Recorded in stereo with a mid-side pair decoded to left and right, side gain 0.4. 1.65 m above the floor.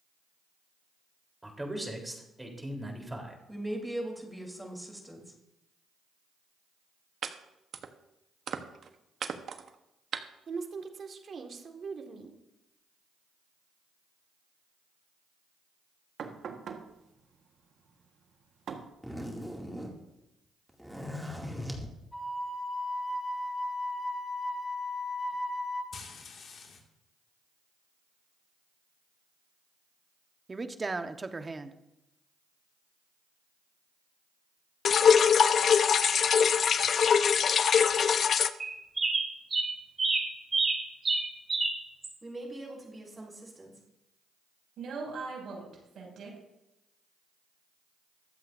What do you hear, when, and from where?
1.4 s a man speaking: 10° right, 3.5 m
3.5 s a woman speaking: 5° right, 3.5 m
7.2 s chopping: 60° right, 1.0 m
10.5 s a woman speaking: 50° right, 1.8 m
16.2 s knocking: 60° right, 1.4 m
19.0 s a zipper: straight ahead, 2.5 m
22.1 s a flute: 5° left, 3.5 m
25.9 s frying: 60° left, 2 m
30.5 s a man speaking: 25° right, 1.1 m
34.9 s dripping: 60° left, 0.6 m
38.6 s a bird: 35° right, 3.5 m
42.2 s a woman speaking: 20° right, 5.5 m
44.8 s a woman speaking: 60° right, 6 m